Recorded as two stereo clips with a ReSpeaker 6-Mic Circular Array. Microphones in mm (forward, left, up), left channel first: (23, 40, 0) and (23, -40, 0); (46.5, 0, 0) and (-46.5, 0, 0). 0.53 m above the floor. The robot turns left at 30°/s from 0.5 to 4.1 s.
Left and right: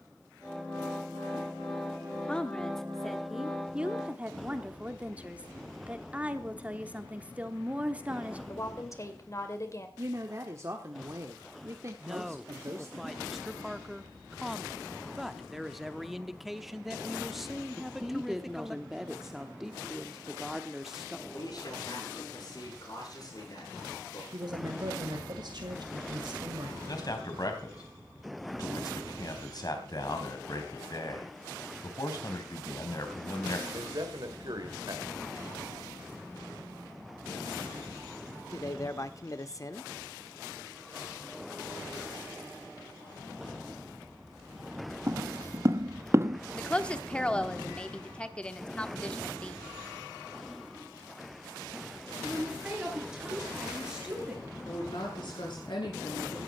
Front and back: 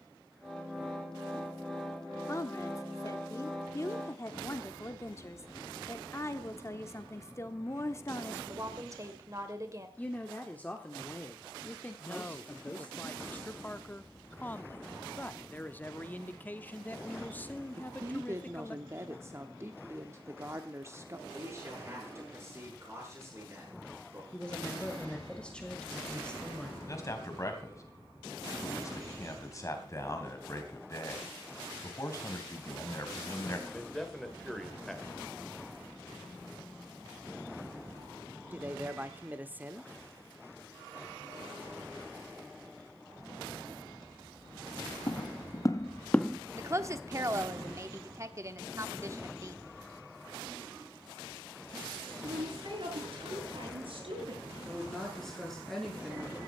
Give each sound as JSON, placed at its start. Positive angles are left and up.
{"t": 2.3, "sound": "a woman speaking", "azimuth_deg": 25, "distance_m": 1.3}
{"t": 8.5, "sound": "a woman speaking", "azimuth_deg": 130, "distance_m": 2.5}
{"t": 10.0, "sound": "a woman speaking", "azimuth_deg": -65, "distance_m": 1.4}
{"t": 12.0, "sound": "a man speaking", "azimuth_deg": -5, "distance_m": 0.7}
{"t": 17.8, "sound": "a woman speaking", "azimuth_deg": -170, "distance_m": 0.9}
{"t": 21.3, "sound": "a man speaking", "azimuth_deg": 120, "distance_m": 9.0}
{"t": 24.3, "sound": "a woman speaking", "azimuth_deg": -80, "distance_m": 1.9}
{"t": 26.9, "sound": "a man speaking", "azimuth_deg": 55, "distance_m": 3.0}
{"t": 33.7, "sound": "a man speaking", "azimuth_deg": -85, "distance_m": 2.5}
{"t": 38.5, "sound": "a man speaking", "azimuth_deg": 115, "distance_m": 0.9}
{"t": 45.1, "sound": "footsteps", "azimuth_deg": -40, "distance_m": 1.4}
{"t": 46.6, "sound": "a woman speaking", "azimuth_deg": 155, "distance_m": 0.9}
{"t": 52.2, "sound": "a woman speaking", "azimuth_deg": -170, "distance_m": 9.5}
{"t": 54.6, "sound": "a woman speaking", "azimuth_deg": 85, "distance_m": 8.0}